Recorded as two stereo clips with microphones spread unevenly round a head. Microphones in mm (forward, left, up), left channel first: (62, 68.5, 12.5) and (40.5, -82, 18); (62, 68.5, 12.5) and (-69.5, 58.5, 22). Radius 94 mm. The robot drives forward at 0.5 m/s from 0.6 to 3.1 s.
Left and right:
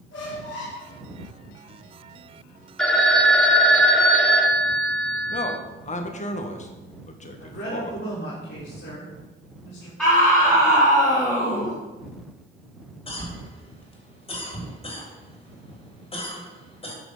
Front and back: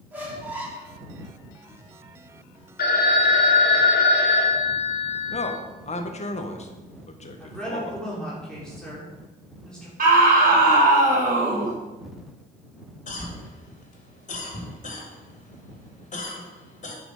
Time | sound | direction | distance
0.1 | a squeak | 110° left | 2.5 m
2.8 | a phone ringing | 5° right | 2 m
5.3 | a man speaking | 40° left | 1.4 m
7.4 | a woman speaking | 90° left | 3.5 m
10.0 | a scream | 165° left | 2 m
13.1 | a cough | 30° left | 3 m